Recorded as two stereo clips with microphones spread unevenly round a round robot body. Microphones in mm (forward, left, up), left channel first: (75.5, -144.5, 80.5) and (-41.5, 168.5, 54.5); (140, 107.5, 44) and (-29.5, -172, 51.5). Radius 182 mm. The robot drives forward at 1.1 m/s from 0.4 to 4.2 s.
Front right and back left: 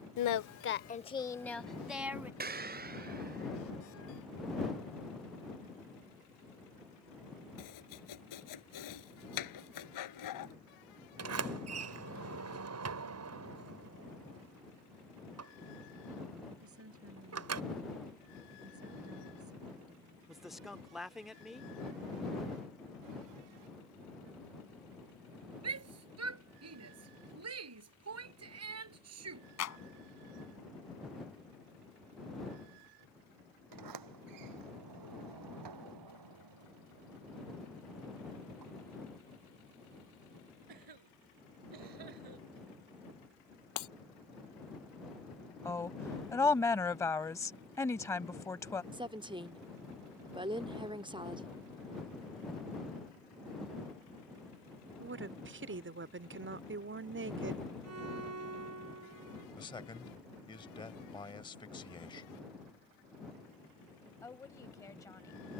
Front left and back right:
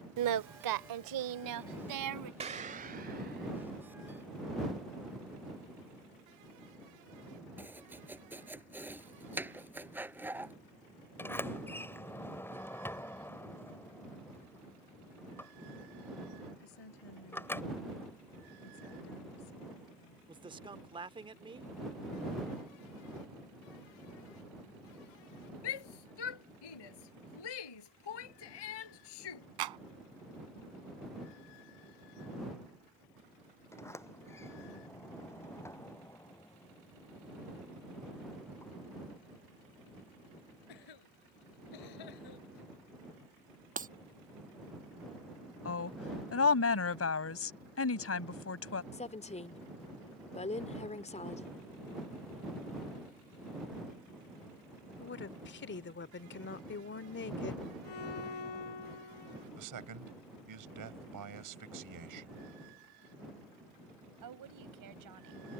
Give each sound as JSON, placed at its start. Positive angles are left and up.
{"t": 0.2, "sound": "singing", "azimuth_deg": -100}
{"t": 2.4, "sound": "an explosion", "azimuth_deg": 165}
{"t": 7.6, "sound": "chopping", "azimuth_deg": -35}
{"t": 11.2, "sound": "a sliding door", "azimuth_deg": 140}
{"t": 16.6, "sound": "a woman speaking", "azimuth_deg": 60}
{"t": 20.3, "sound": "a man speaking", "azimuth_deg": -175}
{"t": 25.6, "sound": "a shout", "azimuth_deg": 65}
{"t": 29.6, "sound": "a clap", "azimuth_deg": -115}
{"t": 33.7, "sound": "a sliding door", "azimuth_deg": 140}
{"t": 40.7, "sound": "a cough", "azimuth_deg": 90}
{"t": 43.8, "sound": "breaking glass", "azimuth_deg": -55}
{"t": 45.6, "sound": "a woman speaking", "azimuth_deg": 15}
{"t": 48.9, "sound": "a woman speaking", "azimuth_deg": 80}
{"t": 55.0, "sound": "a woman speaking", "azimuth_deg": 90}
{"t": 57.8, "sound": "a violin", "azimuth_deg": 65}
{"t": 59.6, "sound": "a man speaking", "azimuth_deg": -150}
{"t": 64.2, "sound": "a woman speaking", "azimuth_deg": -150}